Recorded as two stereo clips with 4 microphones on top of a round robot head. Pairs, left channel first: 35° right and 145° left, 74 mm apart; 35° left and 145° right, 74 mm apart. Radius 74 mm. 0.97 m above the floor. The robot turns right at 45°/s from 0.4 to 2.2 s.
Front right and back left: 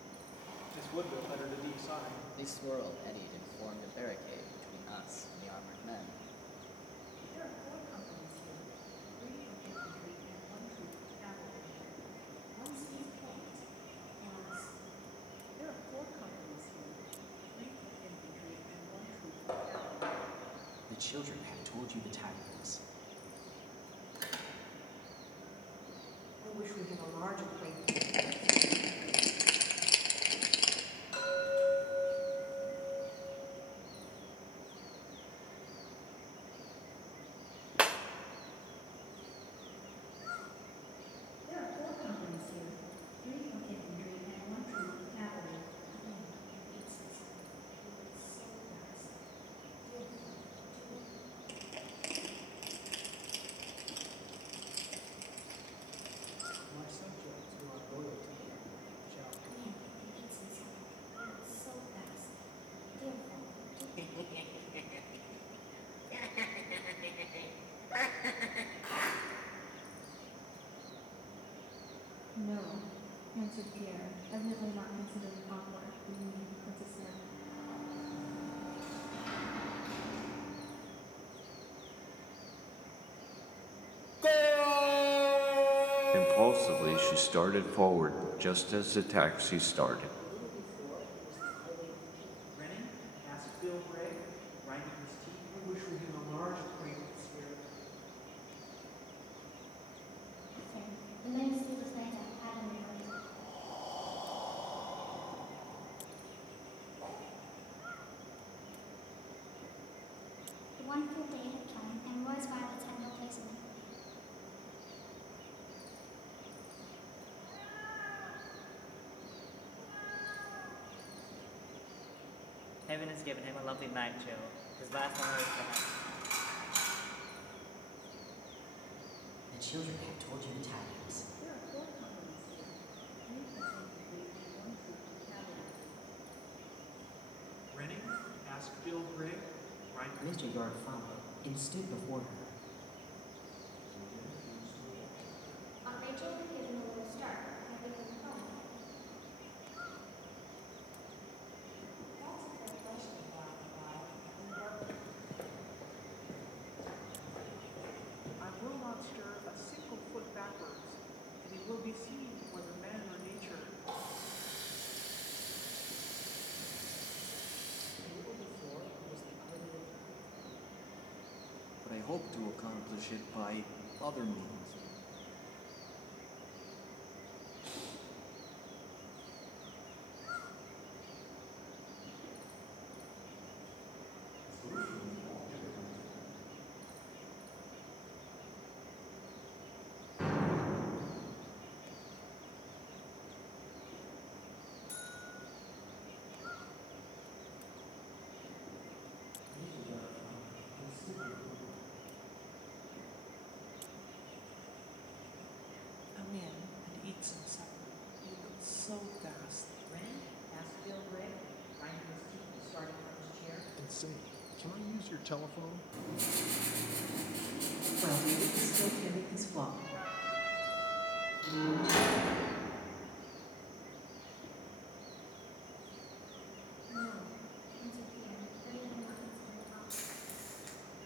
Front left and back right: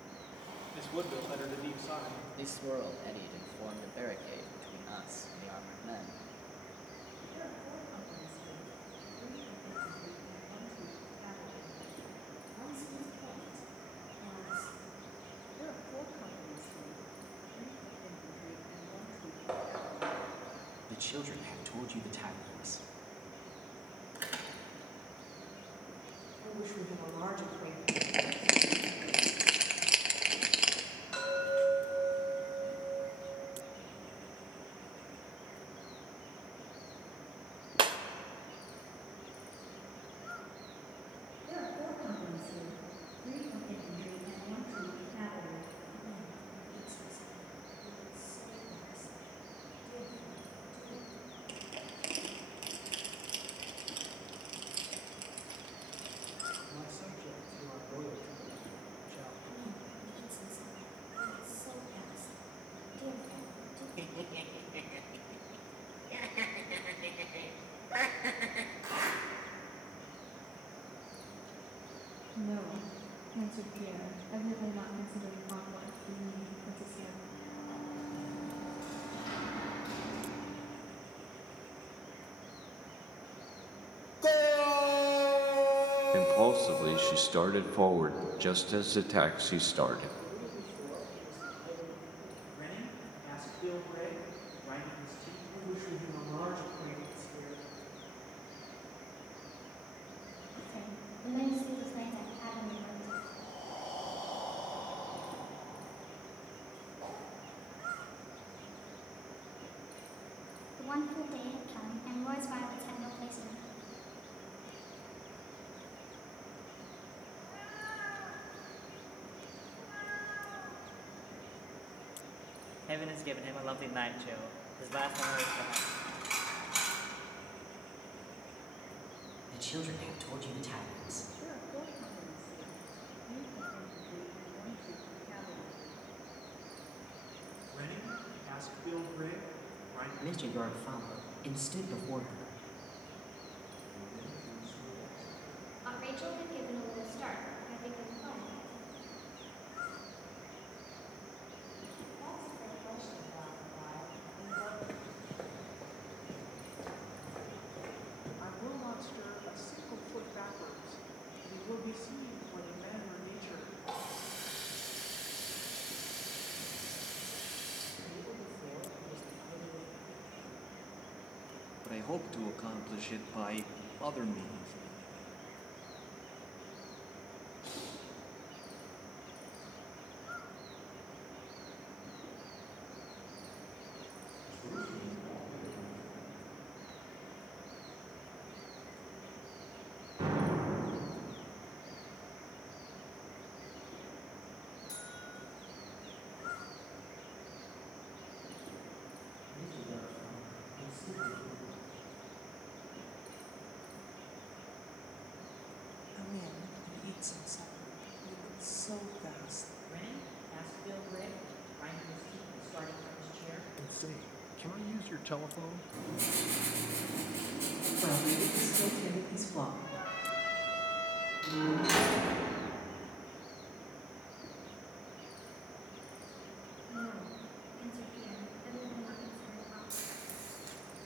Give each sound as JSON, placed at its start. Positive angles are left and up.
{"t": 0.7, "sound": "a man speaking", "azimuth_deg": -60, "distance_m": 1.4}
{"t": 2.4, "sound": "a man speaking", "azimuth_deg": -85, "distance_m": 0.9}
{"t": 7.3, "sound": "a woman speaking", "azimuth_deg": -145, "distance_m": 4.5}
{"t": 12.5, "sound": "a woman speaking", "azimuth_deg": 175, "distance_m": 2.5}
{"t": 15.6, "sound": "a woman speaking", "azimuth_deg": 85, "distance_m": 2.0}
{"t": 19.5, "sound": "knocking", "azimuth_deg": -65, "distance_m": 3.5}
{"t": 20.9, "sound": "a woman speaking", "azimuth_deg": 165, "distance_m": 1.3}
{"t": 24.1, "sound": "an alarm", "azimuth_deg": 160, "distance_m": 2.5}
{"t": 26.4, "sound": "a woman speaking", "azimuth_deg": -155, "distance_m": 4.0}
{"t": 27.9, "sound": "crushing", "azimuth_deg": -65, "distance_m": 0.6}
{"t": 31.1, "sound": "a chime", "azimuth_deg": -40, "distance_m": 4.5}
{"t": 37.8, "sound": "breaking glass", "azimuth_deg": -140, "distance_m": 0.5}
{"t": 41.5, "sound": "a woman speaking", "azimuth_deg": -80, "distance_m": 6.5}
{"t": 45.9, "sound": "a woman speaking", "azimuth_deg": 35, "distance_m": 5.0}
{"t": 51.5, "sound": "crushing", "azimuth_deg": -165, "distance_m": 1.0}
{"t": 56.7, "sound": "a man speaking", "azimuth_deg": 155, "distance_m": 2.5}
{"t": 59.4, "sound": "a woman speaking", "azimuth_deg": -145, "distance_m": 4.5}
{"t": 64.0, "sound": "laughter", "azimuth_deg": -90, "distance_m": 1.7}
{"t": 68.8, "sound": "a zipper", "azimuth_deg": -100, "distance_m": 4.0}
{"t": 72.3, "sound": "a woman speaking", "azimuth_deg": -175, "distance_m": 1.4}
{"t": 77.2, "sound": "a sliding door", "azimuth_deg": 40, "distance_m": 7.5}
{"t": 84.2, "sound": "a shout", "azimuth_deg": 30, "distance_m": 1.3}
{"t": 86.1, "sound": "a man speaking", "azimuth_deg": -165, "distance_m": 0.7}
{"t": 90.2, "sound": "a man speaking", "azimuth_deg": -140, "distance_m": 1.9}
{"t": 92.5, "sound": "a man speaking", "azimuth_deg": 15, "distance_m": 2.0}
{"t": 95.5, "sound": "a woman speaking", "azimuth_deg": -145, "distance_m": 3.5}
{"t": 100.5, "sound": "a woman speaking", "azimuth_deg": -10, "distance_m": 6.0}
{"t": 103.3, "sound": "breathing", "azimuth_deg": 15, "distance_m": 2.5}
{"t": 107.0, "sound": "a whoosh", "azimuth_deg": -155, "distance_m": 4.5}
{"t": 110.8, "sound": "a woman speaking", "azimuth_deg": -30, "distance_m": 2.5}
{"t": 117.4, "sound": "a cat meowing", "azimuth_deg": 120, "distance_m": 1.3}
{"t": 122.9, "sound": "a man speaking", "azimuth_deg": -90, "distance_m": 1.1}
{"t": 124.9, "sound": "a dropped coin", "azimuth_deg": 130, "distance_m": 4.0}
{"t": 129.5, "sound": "a woman speaking", "azimuth_deg": 130, "distance_m": 3.5}
{"t": 131.4, "sound": "a woman speaking", "azimuth_deg": -30, "distance_m": 1.8}
{"t": 137.7, "sound": "a man speaking", "azimuth_deg": -110, "distance_m": 3.0}
{"t": 140.2, "sound": "a woman speaking", "azimuth_deg": -45, "distance_m": 1.6}
{"t": 143.9, "sound": "a man speaking", "azimuth_deg": -55, "distance_m": 6.0}
{"t": 145.8, "sound": "a woman speaking", "azimuth_deg": 130, "distance_m": 4.5}
{"t": 152.2, "sound": "a woman speaking", "azimuth_deg": 105, "distance_m": 5.0}
{"t": 154.8, "sound": "footsteps", "azimuth_deg": -45, "distance_m": 1.6}
{"t": 158.4, "sound": "a woman speaking", "azimuth_deg": 20, "distance_m": 1.8}
{"t": 163.8, "sound": "a running tap", "azimuth_deg": 120, "distance_m": 4.5}
{"t": 168.0, "sound": "a man speaking", "azimuth_deg": -120, "distance_m": 4.0}
{"t": 171.8, "sound": "a man speaking", "azimuth_deg": -35, "distance_m": 1.1}
{"t": 177.6, "sound": "breathing", "azimuth_deg": 75, "distance_m": 2.0}
{"t": 184.5, "sound": "a man speaking", "azimuth_deg": 20, "distance_m": 5.0}
{"t": 190.2, "sound": "an explosion", "azimuth_deg": -130, "distance_m": 3.5}
{"t": 194.9, "sound": "a buzzer", "azimuth_deg": 20, "distance_m": 2.5}
{"t": 199.5, "sound": "a woman speaking", "azimuth_deg": 135, "distance_m": 6.0}
{"t": 206.2, "sound": "a woman speaking", "azimuth_deg": 75, "distance_m": 1.3}
{"t": 209.9, "sound": "a man speaking", "azimuth_deg": -80, "distance_m": 1.5}
{"t": 213.8, "sound": "a man speaking", "azimuth_deg": -30, "distance_m": 0.6}
{"t": 215.9, "sound": "writing", "azimuth_deg": 165, "distance_m": 4.5}
{"t": 218.0, "sound": "a woman speaking", "azimuth_deg": 90, "distance_m": 2.0}
{"t": 219.8, "sound": "a trumpet", "azimuth_deg": 65, "distance_m": 4.0}
{"t": 221.4, "sound": "a door slam", "azimuth_deg": -50, "distance_m": 6.0}
{"t": 226.9, "sound": "a woman speaking", "azimuth_deg": -70, "distance_m": 5.0}
{"t": 229.9, "sound": "frying", "azimuth_deg": -120, "distance_m": 4.0}